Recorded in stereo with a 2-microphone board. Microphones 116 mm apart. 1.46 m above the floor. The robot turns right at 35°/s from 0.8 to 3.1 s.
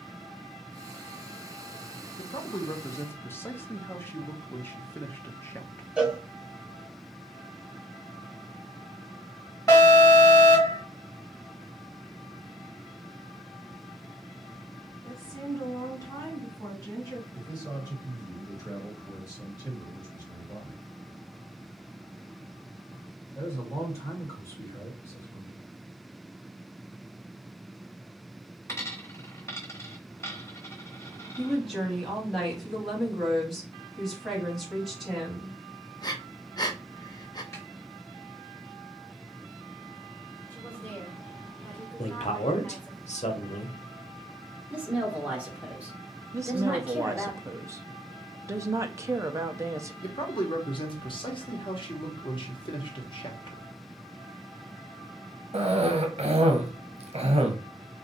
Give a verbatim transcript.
It probably represents precisely how she looked when she finished a chapter. It seemed a long time before Ginger... If this object you view will travel towards some timber which was nearby. That was a long time ago, sweetheart, says Maria. He would journey all night through the lemon groves whose fragrance reached him. She was there. Like Howard? Suddenly. Miss Melville, I suppose. Miss Melville, I suppose. Does not care about dancing. It probably represents precisely how she looked when she finished a chapter.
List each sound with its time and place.
2.2 s a man speaking: 130° left, 0.7 m; by 5.9 s 160° left, 0.7 m
6.0 s a cowbell: 10° right (ahead or behind), 0.9 m
9.7 s an alarm: 25° left (ahead or behind), 2 m
15.0 s a woman speaking: 30° left (ahead or behind), 2 m
17.3 s a man speaking: 30° left (ahead or behind), 2 m
23.4 s a man speaking: 30° left (ahead or behind), 2.0 m
28.7 s a dropped coin: 25° left (ahead or behind), 0.9 m
31.4 s a woman speaking: centre (ahead or behind), 1.9 m
36.0 s breathing: 35° left (ahead or behind), 0.6 m
37.5 s a snare drum: 25° left (ahead or behind), 1.5 m
40.5 s a woman speaking: 15° left (ahead or behind), 1.8 m
42.0 s a man speaking: 75° left (ahead or behind), 0.9 m
44.7 s a woman speaking: 15° right (ahead or behind), 1.6 m
46.3 s a woman speaking: 25° right (ahead or behind), 0.5 m
50.0 s a man speaking: 45° left (ahead or behind), 1.1 m
55.5 s a cough: 60° right (ahead or behind), 1.0 m